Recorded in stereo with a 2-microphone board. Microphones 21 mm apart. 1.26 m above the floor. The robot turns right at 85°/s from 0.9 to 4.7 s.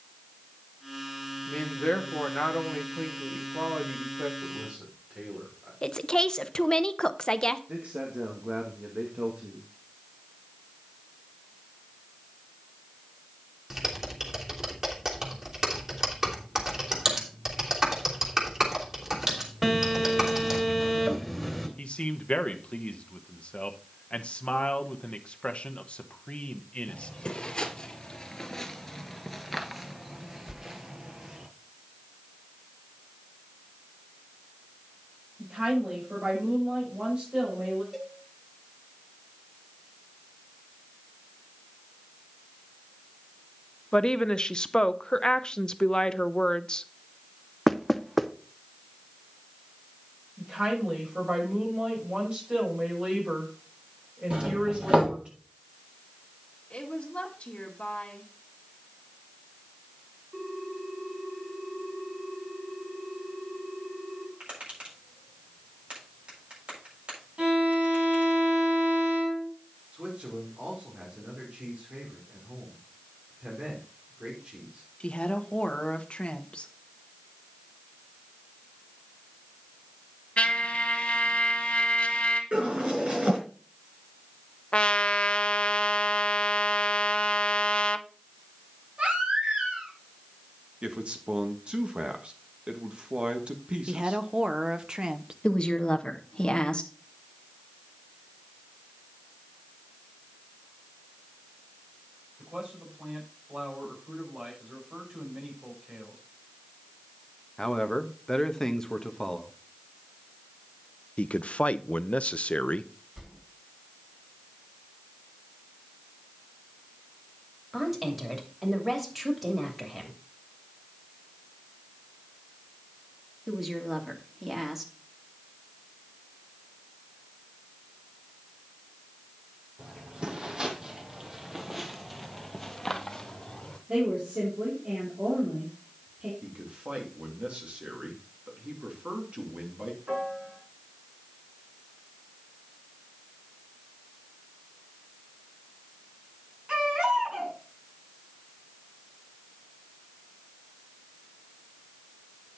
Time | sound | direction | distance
1.5 | a man speaking | 35° left | 1.3 m
4.4 | a man speaking | 65° right (ahead or behind) | 5.5 m
5.8 | a woman speaking | 40° left (ahead or behind) | 0.7 m
7.7 | a man speaking | 85° right | 1.6 m
13.7 | typing on a keyboard | 25° right (ahead or behind) | 3 m
19.6 | a phone buzzing | 5° right (ahead or behind) | 2 m
21.8 | a man speaking | 60° left (ahead or behind) | 1.0 m
26.9 | footsteps | 50° left (ahead or behind) | 1.9 m
30.5 | a whoosh | 20° right (ahead or behind) | 0.6 m
35.4 | a woman speaking | 60° right (ahead or behind) | 6 m
37.9 | a cowbell | 15° right (ahead or behind) | 1.9 m
43.9 | a woman speaking | 35° left (ahead or behind) | 0.6 m
47.7 | knocking | centre (ahead or behind) | 0.7 m
50.4 | a woman speaking | 55° right (ahead or behind) | 6 m
54.3 | a doorbell | 60° right (ahead or behind) | 3.5 m
56.7 | a woman speaking | 55° left (ahead or behind) | 1.9 m
60.3 | a ringtone | 50° right (ahead or behind) | 3.5 m
64.4 | tapping | 70° right (ahead or behind) | 7 m
67.4 | a violin | 80° right | 4 m
69.9 | a man speaking | 75° right (ahead or behind) | 4.5 m
75.0 | a woman speaking | 55° left (ahead or behind) | 1.2 m
80.4 | a trumpet | 75° left (ahead or behind) | 2 m
82.5 | a bird | 70° right (ahead or behind) | 5 m
84.7 | a trumpet | 55° left (ahead or behind) | 0.6 m
89.0 | a baby crying | 80° right | 3.5 m
90.8 | a man speaking | 55° right (ahead or behind) | 1.2 m
93.9 | a woman speaking | 40° right (ahead or behind) | 0.9 m
95.4 | a woman speaking | 40° left (ahead or behind) | 1.1 m
102.4 | a man speaking | 75° right (ahead or behind) | 5.5 m
107.6 | a man speaking | 25° left (ahead or behind) | 1.0 m
111.2 | a man speaking | 80° left | 0.6 m
113.2 | a whoosh | 20° right (ahead or behind) | 3.5 m
117.7 | a woman speaking | 10° right (ahead or behind) | 2.5 m
123.5 | a woman speaking | 15° right (ahead or behind) | 2 m
129.8 | footsteps | 50° right (ahead or behind) | 2 m
133.9 | a woman speaking | 85° right | 4 m
136.4 | a man speaking | 75° right (ahead or behind) | 2.5 m
140.1 | a piano | 65° right (ahead or behind) | 6 m
146.7 | a baby crying | 55° right (ahead or behind) | 6.5 m